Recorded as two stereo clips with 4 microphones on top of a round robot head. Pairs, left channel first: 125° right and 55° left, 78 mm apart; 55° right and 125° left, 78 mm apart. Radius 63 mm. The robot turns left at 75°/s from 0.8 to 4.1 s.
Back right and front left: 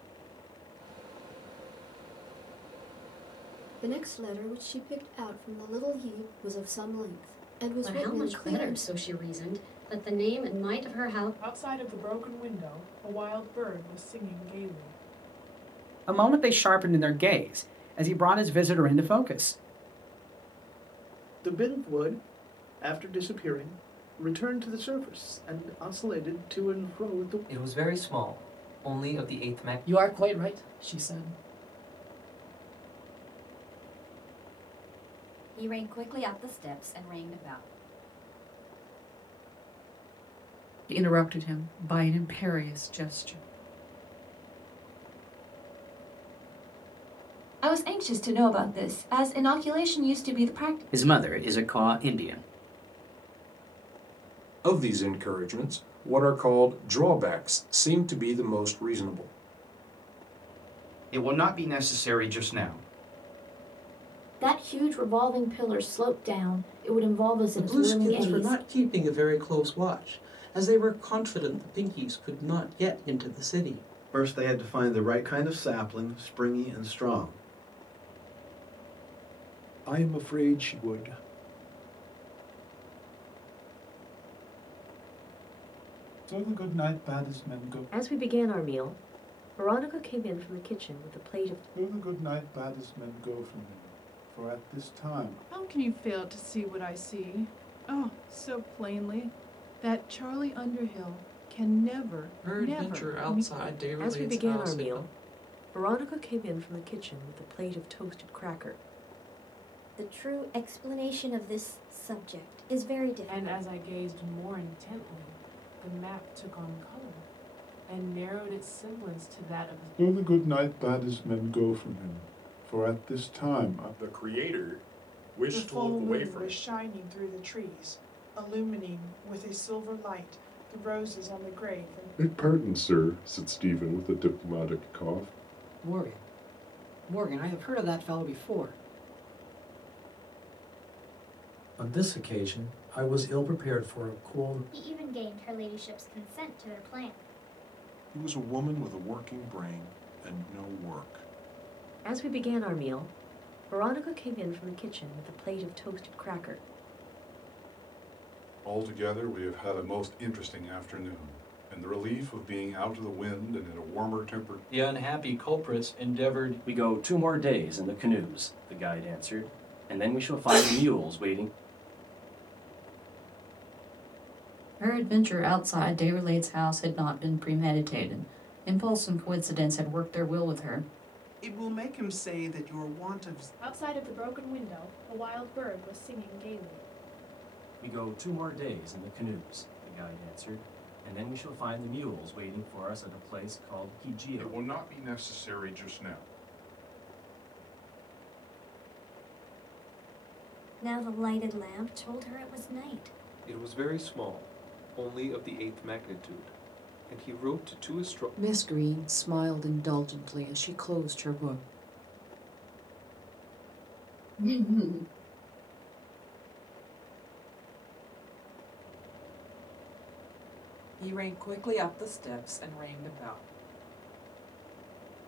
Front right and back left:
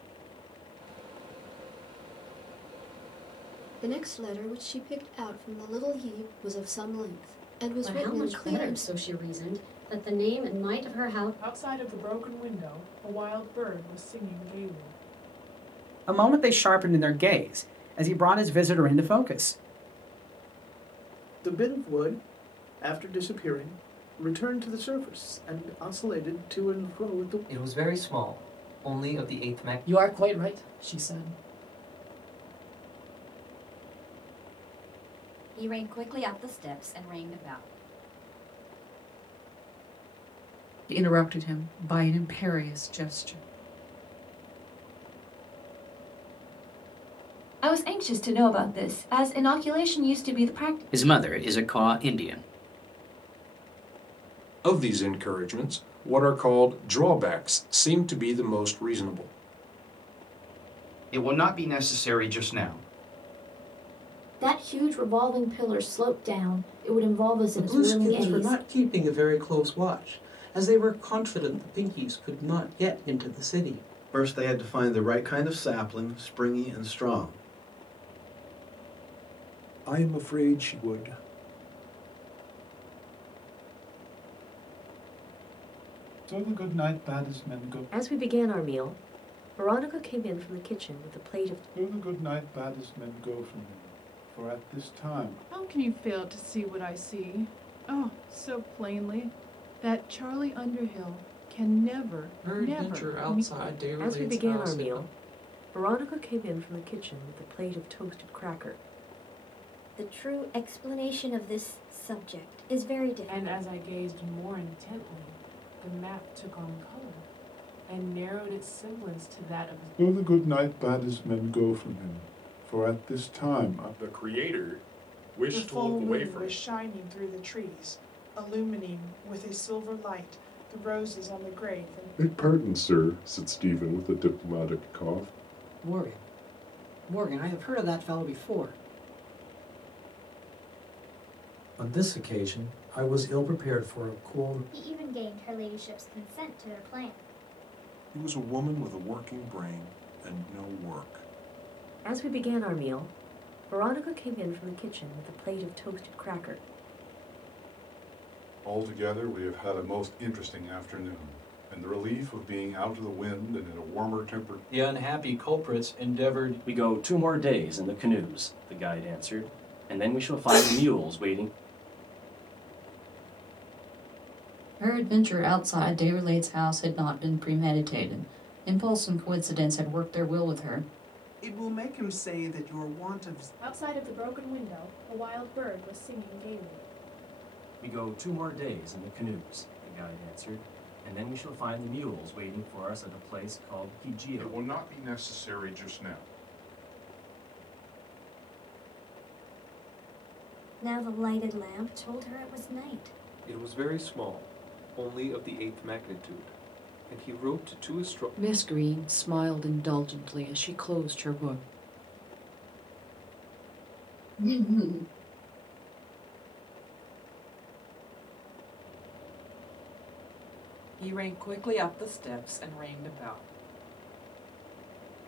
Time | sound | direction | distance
3.8 | a woman speaking | 80° left | 1.0 m
7.8 | a woman speaking | 155° left | 1.6 m
11.4 | a woman speaking | 125° left | 1.6 m
16.1 | a man speaking | 100° left | 0.7 m
21.4 | a man speaking | 10° right | 0.8 m
27.5 | a man speaking | 110° left | 1.6 m
29.9 | a man speaking | 110° left | 0.9 m
35.6 | a woman speaking | 175° right | 1.4 m
40.9 | a woman speaking | 80° right | 0.9 m
47.6 | a woman speaking | straight ahead | 1.2 m
50.9 | a man speaking | 40° left | 0.7 m
54.6 | a man speaking | 40° left | 1.1 m
61.1 | a man speaking | 5° left | 1.5 m
64.4 | a woman speaking | 120° left | 1.2 m
67.6 | a woman speaking | 90° left | 1.5 m
74.1 | a man speaking | 20° left | 1.3 m
79.9 | a man speaking | 65° right | 0.7 m
86.3 | a man speaking | 170° right | 1.3 m
87.9 | a woman speaking | 165° right | 0.7 m
91.8 | a man speaking | 65° left | 1.1 m
95.5 | a woman speaking | 170° left | 0.6 m
102.4 | a woman speaking | 140° left | 1.3 m
104.0 | a woman speaking | 140° left | 0.7 m
110.0 | a woman speaking | 5° left | 0.9 m
113.3 | a woman speaking | 95° left | 1.8 m
120.0 | a man speaking | 65° right | 0.9 m
124.0 | a man speaking | 80° left | 1.0 m
125.5 | a woman speaking | 5° left | 1.3 m
132.2 | a man speaking | 55° right | 0.8 m
135.8 | a man speaking | 110° left | 1.3 m
141.8 | a man speaking | 120° left | 1.7 m
144.7 | a woman speaking | 150° left | 1.8 m
148.1 | a man speaking | 120° left | 0.7 m
152.1 | a woman speaking | 120° left | 0.8 m
158.7 | a man speaking | 155° left | 1.4 m
164.7 | a man speaking | 160° left | 1.5 m
166.7 | a man speaking | 85° left | 0.8 m
170.5 | a sneeze | 20° right | 1.1 m
174.8 | a woman speaking | 115° left | 1.3 m
181.4 | a woman speaking | 35° right | 1.1 m
183.6 | a woman speaking | 140° left | 1.1 m
187.8 | a man speaking | 95° left | 1.8 m
194.4 | a man speaking | 110° left | 1.7 m
200.8 | a woman speaking | 150° left | 1.8 m
203.5 | a man speaking | 125° left | 1.3 m
208.4 | a woman speaking | 65° left | 0.8 m
214.4 | laughter | 65° right | 1.0 m
221.0 | a woman speaking | 110° right | 1.1 m